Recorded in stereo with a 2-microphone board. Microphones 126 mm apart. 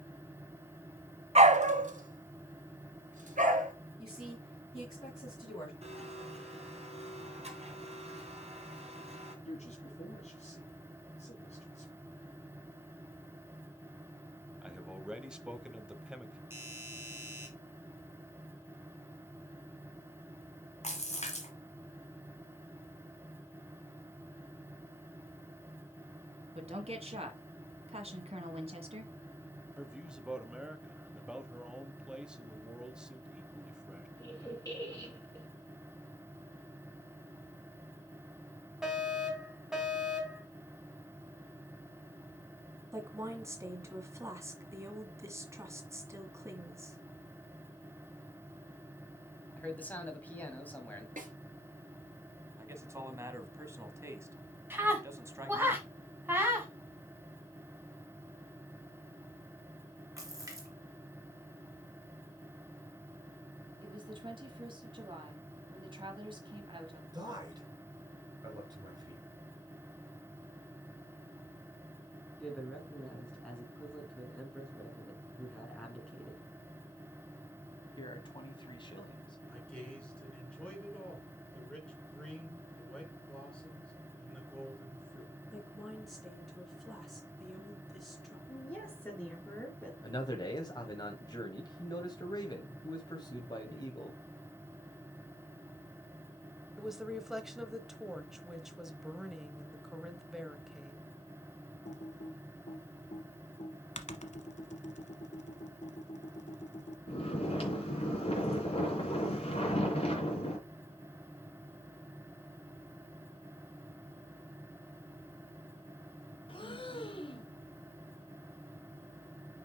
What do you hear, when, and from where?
1.4 s a dog barking: 55° right (ahead or behind), 0.6 m; by 3.7 s 70° right (ahead or behind), 1.8 m
4.0 s a woman speaking: 30° left (ahead or behind), 3 m
5.8 s a blender: 55° right (ahead or behind), 2.5 m
9.4 s a man speaking: 55° left (ahead or behind), 2 m
14.6 s a man speaking: 5° right (ahead or behind), 1.1 m
16.5 s a doorbell: 20° right (ahead or behind), 2.5 m
20.8 s a splash: 55° left (ahead or behind), 2.5 m
26.6 s a woman speaking: 50° right (ahead or behind), 1.8 m
29.8 s a man speaking: 5° right (ahead or behind), 1.0 m
34.2 s a squeak: 25° left (ahead or behind), 4 m
38.8 s a fire alarm: 5° right (ahead or behind), 3.5 m
42.9 s a woman speaking: 20° right (ahead or behind), 1.9 m
49.6 s a man speaking: 15° left (ahead or behind), 1.8 m
51.2 s a snare drum: 75° right (ahead or behind), 2 m
52.6 s a man speaking: 20° right (ahead or behind), 1.4 m
54.7 s a scream: 15° right (ahead or behind), 2.5 m
60.2 s a splash: 25° right (ahead or behind), 2 m
63.8 s a woman speaking: 35° right (ahead or behind), 1.3 m
67.1 s a man speaking: 30° right (ahead or behind), 3 m
72.4 s a man speaking: 5° left (ahead or behind), 2.5 m
78.0 s a man speaking: 35° left (ahead or behind), 1.7 m
79.5 s a man speaking: 10° left (ahead or behind), 4 m
85.5 s a woman speaking: centre (ahead or behind), 3 m
88.5 s a woman speaking: 20° left (ahead or behind), 4.5 m
90.0 s a man speaking: 30° left (ahead or behind), 1.3 m
96.8 s a woman speaking: 5° right (ahead or behind), 1.1 m
101.8 s typing on a keyboard: 60° left (ahead or behind), 0.9 m
107.1 s snoring: 45° left (ahead or behind), 3 m
116.5 s breathing: 40° left (ahead or behind), 0.7 m